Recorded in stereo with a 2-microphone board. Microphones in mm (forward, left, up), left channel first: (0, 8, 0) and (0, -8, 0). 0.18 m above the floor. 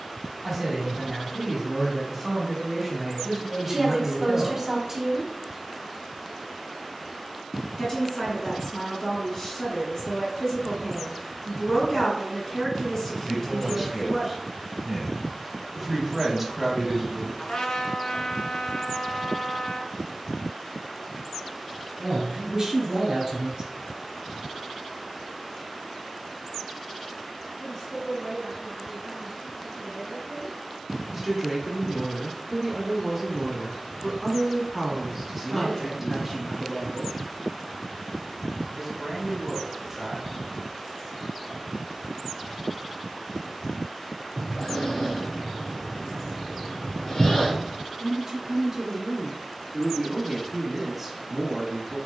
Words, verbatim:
She has exposed herself to you? Catching sight of that smile, Dolly shuddered as though at physical pain, broke out in her characteristic heat into a throat. Yeah. The three friends crowded into the... Oh, wish you that out of it. Mister Drake and the lawyer, for the otherworldly lawyer, were utterly powerless to stop the protection of the level. It's a brand new world, child. When did you come into the room? It would be only a few minutes more before...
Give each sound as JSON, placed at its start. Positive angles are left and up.
{"t": 0.4, "sound": "a man speaking", "side_deg": -5, "distance_m": 1.3}
{"t": 3.7, "sound": "a woman speaking", "side_deg": -20, "distance_m": 1.0}
{"t": 7.8, "sound": "a woman speaking", "side_deg": 40, "distance_m": 1.8}
{"t": 13.3, "sound": "a man speaking", "side_deg": 0, "distance_m": 1.0}
{"t": 15.8, "sound": "a woman speaking", "side_deg": -5, "distance_m": 1.0}
{"t": 17.4, "sound": "a trumpet", "side_deg": 60, "distance_m": 0.5}
{"t": 22.0, "sound": "a woman speaking", "side_deg": -35, "distance_m": 1.4}
{"t": 27.6, "sound": "a woman speaking", "side_deg": 35, "distance_m": 1.8}
{"t": 31.1, "sound": "a woman speaking", "side_deg": -10, "distance_m": 1.3}
{"t": 35.4, "sound": "a man speaking", "side_deg": 25, "distance_m": 1.7}
{"t": 38.7, "sound": "a man speaking", "side_deg": -20, "distance_m": 1.1}
{"t": 44.4, "sound": "breathing", "side_deg": 60, "distance_m": 1.8}
{"t": 48.0, "sound": "a woman speaking", "side_deg": -20, "distance_m": 1.4}
{"t": 49.7, "sound": "a man speaking", "side_deg": -5, "distance_m": 1.1}